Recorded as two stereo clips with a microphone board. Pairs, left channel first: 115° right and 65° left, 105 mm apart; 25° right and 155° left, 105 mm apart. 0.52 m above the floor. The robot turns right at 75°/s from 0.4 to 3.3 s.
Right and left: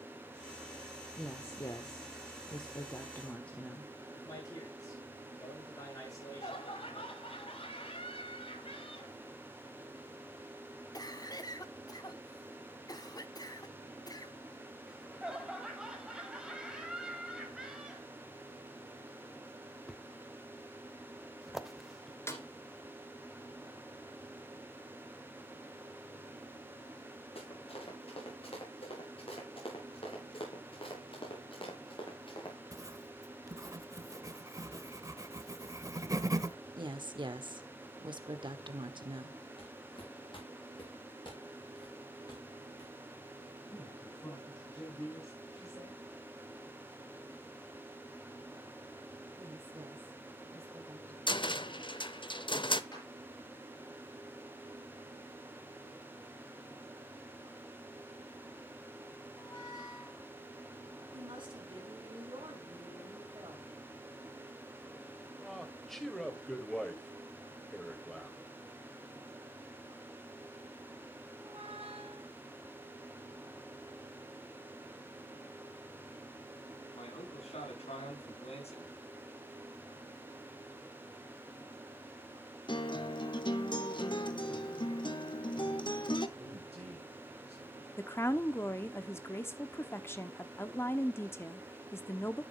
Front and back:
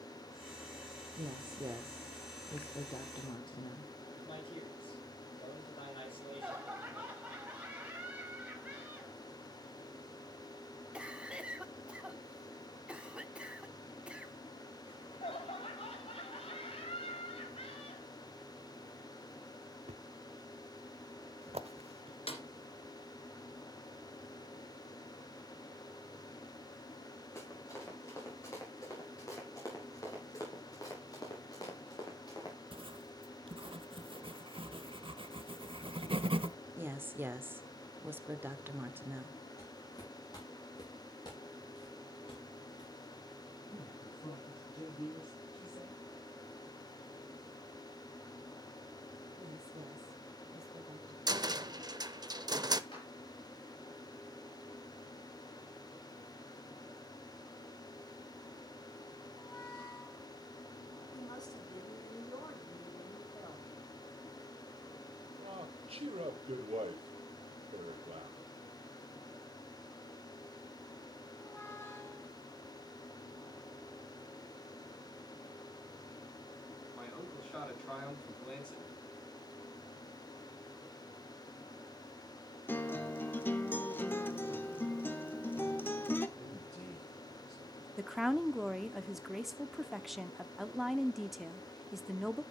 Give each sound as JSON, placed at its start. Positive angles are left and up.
{"t": 1.2, "sound": "a woman speaking", "azimuth_deg": 160, "distance_m": 1.3}
{"t": 4.1, "sound": "a man speaking", "azimuth_deg": -60, "distance_m": 7.0}
{"t": 6.0, "sound": "laughter", "azimuth_deg": -125, "distance_m": 3.0}
{"t": 10.9, "sound": "a cough", "azimuth_deg": -130, "distance_m": 1.0}
{"t": 14.8, "sound": "laughter", "azimuth_deg": -15, "distance_m": 3.0}
{"t": 19.9, "sound": "a thud", "azimuth_deg": 155, "distance_m": 0.8}
{"t": 22.3, "sound": "a snare drum", "azimuth_deg": -50, "distance_m": 1.7}
{"t": 27.4, "sound": "running footsteps", "azimuth_deg": -85, "distance_m": 7.0}
{"t": 32.7, "sound": "writing", "azimuth_deg": 125, "distance_m": 0.6}
{"t": 36.8, "sound": "a woman speaking", "azimuth_deg": 90, "distance_m": 1.0}
{"t": 39.6, "sound": "footsteps", "azimuth_deg": -75, "distance_m": 7.0}
{"t": 43.7, "sound": "a man speaking", "azimuth_deg": -55, "distance_m": 4.5}
{"t": 49.4, "sound": "a woman speaking", "azimuth_deg": 120, "distance_m": 1.7}
{"t": 51.3, "sound": "a cupboard door", "azimuth_deg": -155, "distance_m": 0.6}
{"t": 52.9, "sound": "a clap", "azimuth_deg": -60, "distance_m": 7.0}
{"t": 59.4, "sound": "a squeak", "azimuth_deg": -65, "distance_m": 8.0}
{"t": 61.1, "sound": "a woman speaking", "azimuth_deg": 30, "distance_m": 4.5}
{"t": 65.4, "sound": "a man speaking", "azimuth_deg": 160, "distance_m": 2.0}
{"t": 71.4, "sound": "a squeak", "azimuth_deg": 45, "distance_m": 5.0}
{"t": 77.0, "sound": "a man speaking", "azimuth_deg": -105, "distance_m": 6.0}
{"t": 82.7, "sound": "a guitar", "azimuth_deg": -90, "distance_m": 0.8}
{"t": 86.4, "sound": "a man speaking", "azimuth_deg": 45, "distance_m": 4.0}
{"t": 88.0, "sound": "a woman speaking", "azimuth_deg": -115, "distance_m": 0.8}